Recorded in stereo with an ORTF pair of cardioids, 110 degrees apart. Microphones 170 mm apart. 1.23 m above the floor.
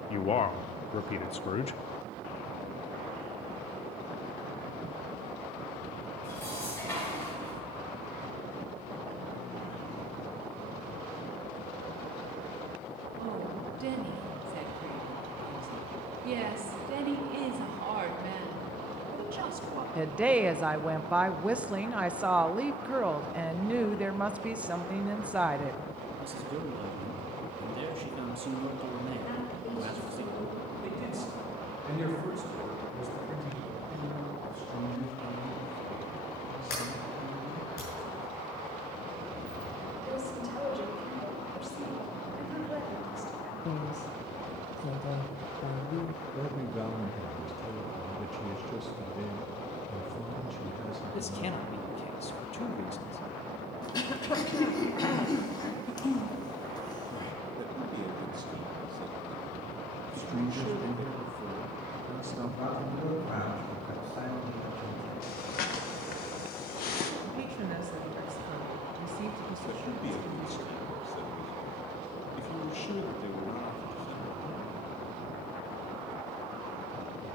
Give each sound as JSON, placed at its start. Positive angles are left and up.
{"t": 0.1, "sound": "a man speaking", "azimuth_deg": 40, "distance_m": 0.7}
{"t": 6.2, "sound": "dishes clattering", "azimuth_deg": 15, "distance_m": 7.5}
{"t": 13.2, "sound": "a woman speaking", "azimuth_deg": -60, "distance_m": 2.0}
{"t": 19.9, "sound": "a woman speaking", "azimuth_deg": -10, "distance_m": 0.6}
{"t": 26.2, "sound": "a man speaking", "azimuth_deg": -35, "distance_m": 1.4}
{"t": 29.2, "sound": "a woman speaking", "azimuth_deg": 60, "distance_m": 4.5}
{"t": 30.8, "sound": "a man speaking", "azimuth_deg": 0, "distance_m": 4.0}
{"t": 34.5, "sound": "a man speaking", "azimuth_deg": 65, "distance_m": 5.0}
{"t": 36.7, "sound": "a sliding door", "azimuth_deg": 70, "distance_m": 7.0}
{"t": 40.0, "sound": "a woman speaking", "azimuth_deg": 0, "distance_m": 4.0}
{"t": 43.6, "sound": "a woman speaking", "azimuth_deg": 45, "distance_m": 0.8}
{"t": 46.3, "sound": "a man speaking", "azimuth_deg": 0, "distance_m": 0.9}
{"t": 51.1, "sound": "a man speaking", "azimuth_deg": 40, "distance_m": 1.1}
{"t": 53.8, "sound": "throat clearing", "azimuth_deg": 25, "distance_m": 1.3}
{"t": 57.6, "sound": "a man speaking", "azimuth_deg": -25, "distance_m": 1.3}
{"t": 60.1, "sound": "a man speaking", "azimuth_deg": -15, "distance_m": 1.8}
{"t": 62.4, "sound": "a man speaking", "azimuth_deg": 45, "distance_m": 6.5}
{"t": 65.2, "sound": "breathing", "azimuth_deg": 65, "distance_m": 1.3}
{"t": 67.2, "sound": "a woman speaking", "azimuth_deg": -55, "distance_m": 1.4}
{"t": 69.7, "sound": "a man speaking", "azimuth_deg": 40, "distance_m": 1.6}